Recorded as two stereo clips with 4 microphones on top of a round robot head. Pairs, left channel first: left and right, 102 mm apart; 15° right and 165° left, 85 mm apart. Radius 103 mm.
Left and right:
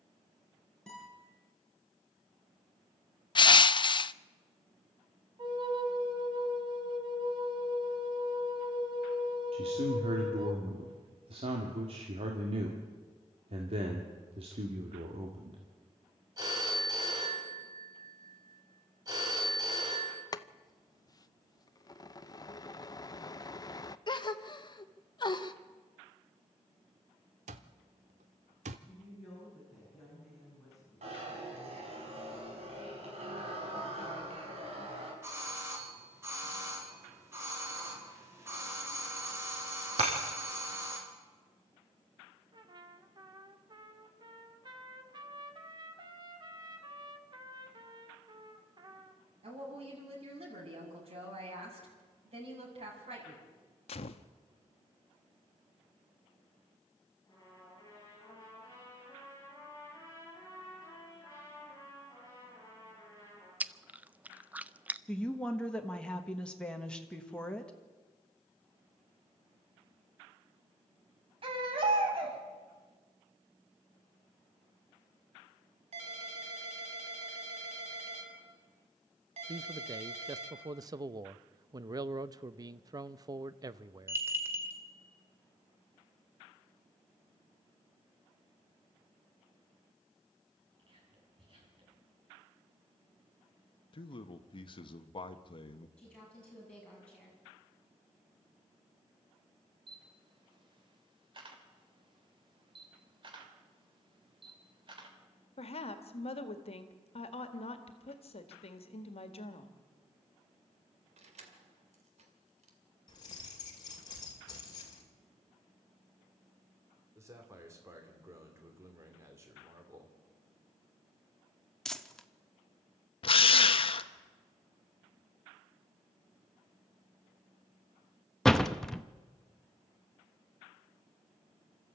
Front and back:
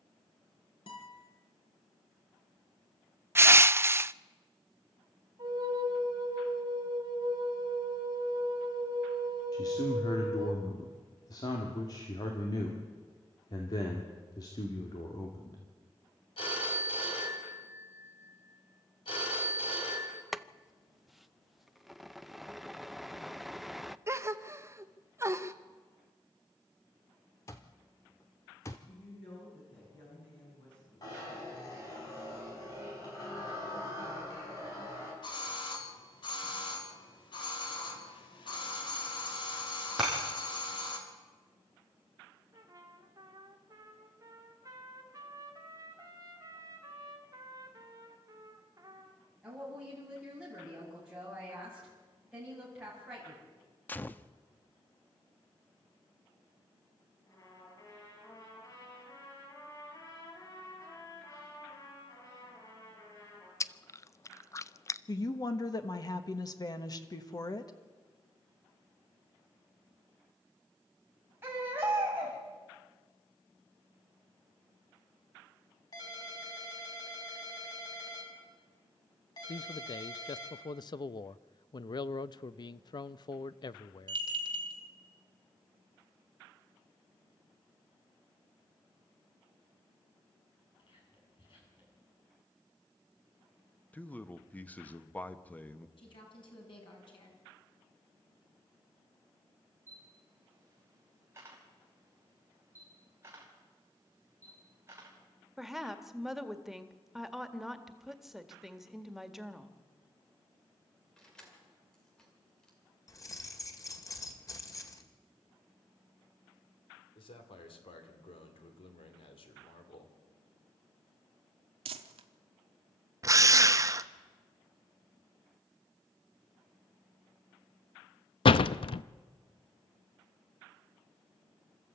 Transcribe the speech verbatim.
She soon heard a door move, the sound of which she hardly knew, and then the studio door opened. "And what will you do with your liberty, Uncle Joe?" I asked. Then he looked half frightened. Do you wonder that my happiness vanished before it? These were the days just before the Civil War, when railroads were being thrown forward everywhere. Two little pieces of biplane. She dropped into a big armchair. Perhaps Mother would think I ought not to put such things into my journal. The sapphire spark had grown to a glimmering azure marble.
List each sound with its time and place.
0.9 s a guitar: 5° left, 5 m
3.4 s crushing: 110° left, 0.5 m
5.4 s a flute: 135° right, 2 m
9.5 s a man speaking: 60° right, 1.9 m
16.4 s a phone ringing: 30° right, 4 m
20.3 s boiling: 80° left, 0.7 m
24.1 s a gasp: 115° left, 1.2 m
27.5 s an alarm clock: 80° right, 0.7 m
28.9 s a woman speaking: straight ahead, 8.5 m
31.0 s a zipper: 65° right, 5 m
35.2 s a doorbell: 30° right, 3.5 m
40.0 s breaking glass: 105° right, 4.5 m
42.5 s a trumpet: 135° right, 1.9 m
49.4 s a woman speaking: 110° right, 6 m
53.9 s a gunshot: 55° left, 0.6 m
57.3 s a trumpet: 30° left, 9.5 m
63.6 s chewing: 25° right, 0.6 m
65.1 s a woman speaking: 10° left, 1.4 m
71.4 s a baby crying: 125° right, 3.5 m
75.9 s a ringtone: 65° right, 3.5 m
79.5 s a man speaking: 40° right, 0.6 m
84.1 s a bell: 155° right, 1.9 m
90.8 s whispering: 50° right, 7.5 m
93.9 s a man speaking: 55° left, 1.1 m
96.0 s a woman speaking: 10° left, 6.5 m
99.9 s a camera shutter: 130° right, 3 m
105.6 s a woman speaking: 80° left, 1.8 m
111.2 s keys jangling: 95° right, 2.5 m
113.1 s keys jangling: 35° left, 2.5 m
117.2 s a man speaking: 25° right, 2.5 m
121.8 s crumpling: 175° left, 0.8 m
123.2 s a drill: 115° left, 0.8 m
128.4 s a door slam: 5° left, 0.5 m